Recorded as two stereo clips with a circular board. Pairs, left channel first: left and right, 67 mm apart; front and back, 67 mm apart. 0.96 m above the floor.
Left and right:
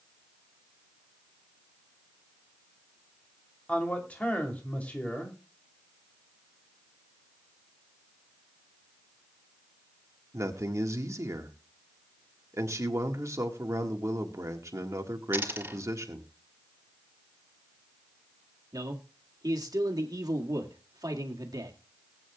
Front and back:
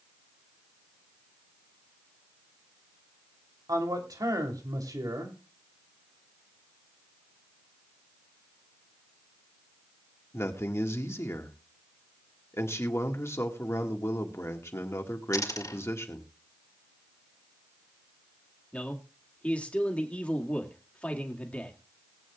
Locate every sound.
3.7 s a man speaking: 160° left, 3 m
10.3 s a man speaking: 50° right, 1.8 m
15.3 s a dropped coin: 30° right, 3.5 m
18.7 s a man speaking: 70° right, 2 m